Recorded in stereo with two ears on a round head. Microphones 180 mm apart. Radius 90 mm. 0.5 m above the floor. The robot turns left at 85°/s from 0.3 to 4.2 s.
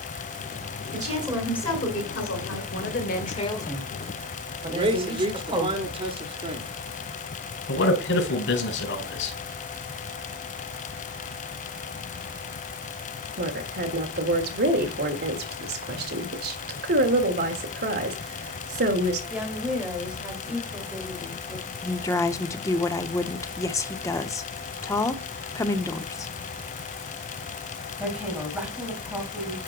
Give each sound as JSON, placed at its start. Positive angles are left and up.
{"t": 0.9, "sound": "a woman speaking", "azimuth_deg": -135, "distance_m": 5.5}
{"t": 2.7, "sound": "a woman speaking", "azimuth_deg": 95, "distance_m": 2.0}
{"t": 4.7, "sound": "a man speaking", "side_deg": -30, "distance_m": 1.1}
{"t": 7.7, "sound": "a man speaking", "side_deg": 60, "distance_m": 3.5}
{"t": 13.4, "sound": "a woman speaking", "side_deg": -50, "distance_m": 1.4}
{"t": 19.3, "sound": "a woman speaking", "side_deg": -5, "distance_m": 2.0}
{"t": 21.8, "sound": "a woman speaking", "side_deg": 15, "distance_m": 0.7}
{"t": 28.0, "sound": "a woman speaking", "side_deg": -5, "distance_m": 2.5}